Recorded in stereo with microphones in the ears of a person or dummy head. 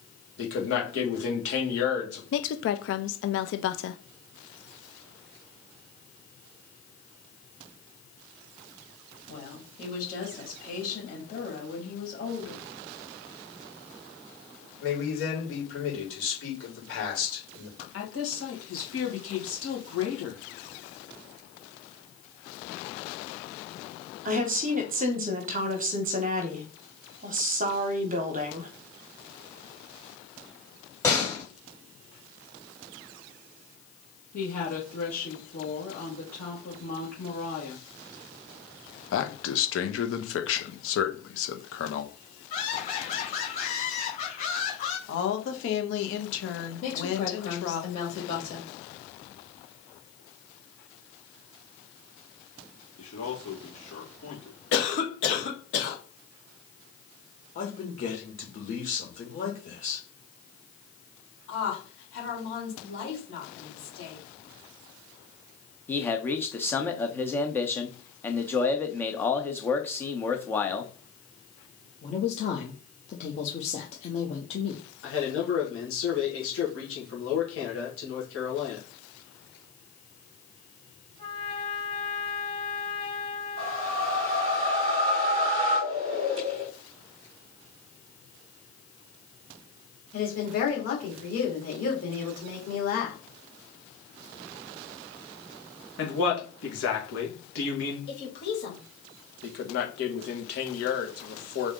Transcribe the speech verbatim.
They could not get within ten yards. Mix with breadcrumbs and melted butter. Well, he was just as patient and thorough when he was older. May we then be permitted to speak of the past? In the... At this sight, his fear became still greater. I have seen it since in the town of Cincinnati. A sorry building. He had a threshing floor on the top of Mount Moriah. Fact is stranger than fiction, certainly, said the colonel. All the family in turn Mixed went with and dropped and melted butter. You should also be sharp-pointed. I've been getting to believe something like this. Ah, had Armand's life not been at stake? He had reached the summit of his ambition, and the joy of it made all his work seem worthwhile. When it was time, the tables were set, and they went to meat. I had a number of men survey a strip reaching from Lower Canada to North Carolina. It has been very lucky for you that you have been able to make me laugh. And what, exactly, do you mean? If you please, 'em. He could not get within ten yards of a fort.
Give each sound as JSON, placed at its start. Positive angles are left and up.
{"t": 0.4, "sound": "a man speaking", "side_deg": 75, "distance_m": 2.5}
{"t": 2.3, "sound": "a woman speaking", "side_deg": 70, "distance_m": 0.5}
{"t": 9.3, "sound": "a woman speaking", "side_deg": 60, "distance_m": 2.5}
{"t": 14.8, "sound": "a man speaking", "side_deg": 80, "distance_m": 3.0}
{"t": 17.9, "sound": "a woman speaking", "side_deg": 80, "distance_m": 2.5}
{"t": 24.2, "sound": "a woman speaking", "side_deg": -45, "distance_m": 1.0}
{"t": 31.0, "sound": "a door slam", "side_deg": 20, "distance_m": 1.5}
{"t": 34.3, "sound": "a woman speaking", "side_deg": 50, "distance_m": 1.5}
{"t": 39.1, "sound": "a man speaking", "side_deg": 85, "distance_m": 1.0}
{"t": 42.5, "sound": "laughter", "side_deg": 50, "distance_m": 3.0}
{"t": 45.1, "sound": "a woman speaking", "side_deg": 80, "distance_m": 1.1}
{"t": 46.8, "sound": "a woman speaking", "side_deg": 50, "distance_m": 2.0}
{"t": 53.0, "sound": "a man speaking", "side_deg": 45, "distance_m": 3.0}
{"t": 54.7, "sound": "a cough", "side_deg": 80, "distance_m": 2.0}
{"t": 57.5, "sound": "a man speaking", "side_deg": 45, "distance_m": 2.0}
{"t": 61.5, "sound": "a woman speaking", "side_deg": 85, "distance_m": 3.5}
{"t": 65.9, "sound": "a man speaking", "side_deg": 10, "distance_m": 0.9}
{"t": 72.0, "sound": "a man speaking", "side_deg": 40, "distance_m": 0.8}
{"t": 75.0, "sound": "a man speaking", "side_deg": 75, "distance_m": 1.8}
{"t": 81.2, "sound": "a trumpet", "side_deg": 30, "distance_m": 1.8}
{"t": 83.6, "sound": "a whoosh", "side_deg": -35, "distance_m": 1.2}
{"t": 90.1, "sound": "a woman speaking", "side_deg": 50, "distance_m": 2.0}
{"t": 96.0, "sound": "a man speaking", "side_deg": 70, "distance_m": 1.8}
{"t": 98.1, "sound": "a woman speaking", "side_deg": 65, "distance_m": 2.5}
{"t": 99.4, "sound": "a man speaking", "side_deg": 65, "distance_m": 1.3}